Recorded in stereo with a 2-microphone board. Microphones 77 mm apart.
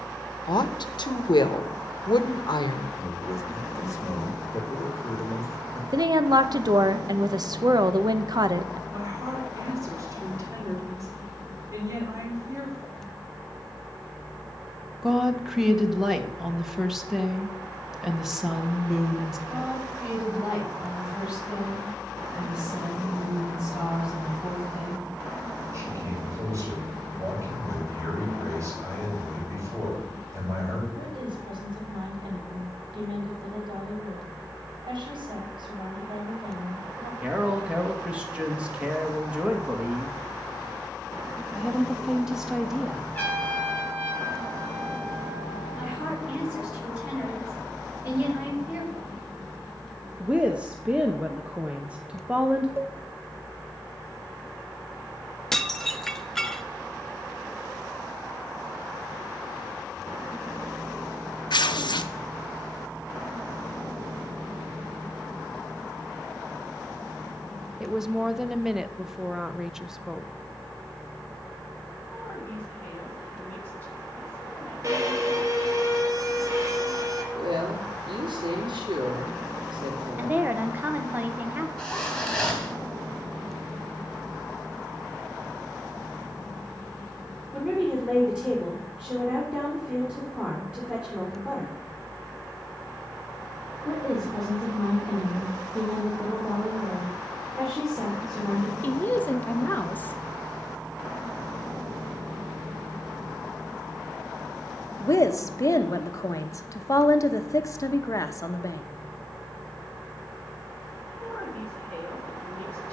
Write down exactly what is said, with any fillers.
Ought to will. Wooden iron. Maybe it's behind the snow, but with a rudiment. Vinny unlocked a door, and with a swirl the wind caught it. My heart answers to your tenderness, and yet I am fearful. God created light on the first day, and the sun, moon, and stars. God created light on the first day, and the sun, moon, and stars on the fourth day. She came closer, walking with the airy grace I had noted before, and my heart. Where is presence of mind anywhere? demanded little Dolly River, as she sat surrounded by her family. Carol, carol, Christians, carol joyfully. I haven't the faintest idea. My heart answers to your tenderness, and yet I am fearful. Whiz, spin went the coins, to fall into the... It was more than a minute before Aunt Rachel spoke. How are these hails to make such a fuss when I... Well, you sing surely, said Philip. And there an uncommon funny thing happened. When Ribby had laid the table, she went out down the field to the farm to fetch milk and butter. Where is presence of mind anywhere? demanded little Dolly Ray, as she sat surrounded... He isn't a mouse. Whiz, spin went the coins, to fall into the thick stubby grass on the bank. How are these hails that you make such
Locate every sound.
0.5 s a woman speaking: 70° left (ahead or behind), 1.0 m
3.0 s a man speaking: 40° left (ahead or behind), 1.7 m
5.9 s a woman speaking: 55° right (ahead or behind), 0.8 m
8.9 s a woman speaking: 40° right (ahead or behind), 3.5 m
15.0 s a woman speaking: 5° right (ahead or behind), 1.6 m
19.5 s a woman speaking: 15° right (ahead or behind), 7.5 m
25.7 s a man speaking: 40° right (ahead or behind), 6.5 m
30.9 s a woman speaking: 80° right, 3.5 m
37.2 s a man speaking: 15° right (ahead or behind), 1.8 m
41.5 s a woman speaking: 5° right (ahead or behind), 2 m
43.1 s a trumpet: 15° left (ahead or behind), 6.5 m
45.7 s a woman speaking: 5° right (ahead or behind), 7.5 m
50.2 s a woman speaking: 15° right (ahead or behind), 0.7 m
52.8 s a cowbell: 30° right (ahead or behind), 1.2 m
55.5 s dishes clattering: 5° left (ahead or behind), 0.8 m
61.5 s tearing paper: 70° left (ahead or behind), 0.8 m
67.8 s a woman speaking: 5° right (ahead or behind), 0.6 m
72.1 s a woman speaking: 15° left (ahead or behind), 7.5 m
74.8 s a violin: 45° right (ahead or behind), 2 m
77.3 s a woman speaking: 80° right, 3 m
80.2 s a woman speaking: 25° right (ahead or behind), 1.0 m
81.8 s a zipper: 5° left (ahead or behind), 3.5 m
87.5 s a woman speaking: 10° right (ahead or behind), 4 m
93.8 s a woman speaking: centre (ahead or behind), 3 m
98.8 s a woman speaking: 25° left (ahead or behind), 1.2 m
105.0 s a woman speaking: 40° left (ahead or behind), 0.9 m
111.2 s a woman speaking: 15° left (ahead or behind), 7.5 m